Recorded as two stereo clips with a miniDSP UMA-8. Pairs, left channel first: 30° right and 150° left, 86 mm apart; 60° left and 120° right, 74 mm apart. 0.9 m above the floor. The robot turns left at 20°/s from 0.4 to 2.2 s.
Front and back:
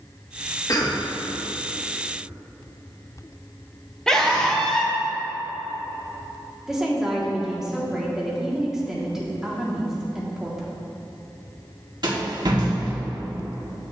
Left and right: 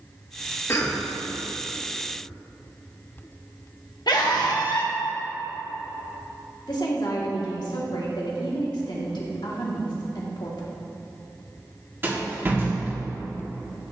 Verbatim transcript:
This anxiety became so great that it even extended to the Aramis and Porto.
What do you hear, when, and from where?
0.7 s a cough: 15° left, 0.7 m; by 1.1 s 5° left, 0.7 m
4.1 s a scream: 50° left, 1.4 m
6.7 s a woman speaking: 65° left, 1.7 m
12.0 s a rattle: straight behind, 1.5 m